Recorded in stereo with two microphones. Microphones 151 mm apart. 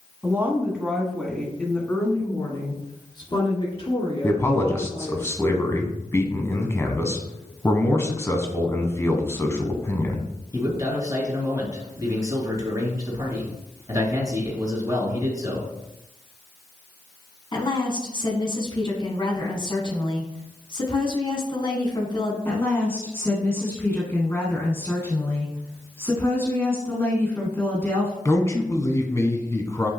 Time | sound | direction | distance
0.2 | a woman speaking | 20° right (ahead or behind) | 1.8 m
4.2 | a man speaking | 20° left (ahead or behind) | 1.0 m
10.5 | a man speaking | 25° right (ahead or behind) | 2.5 m
17.5 | a woman speaking | 35° left (ahead or behind) | 1.3 m
22.4 | a woman speaking | 15° left (ahead or behind) | 1.2 m
28.2 | a man speaking | 20° left (ahead or behind) | 1.1 m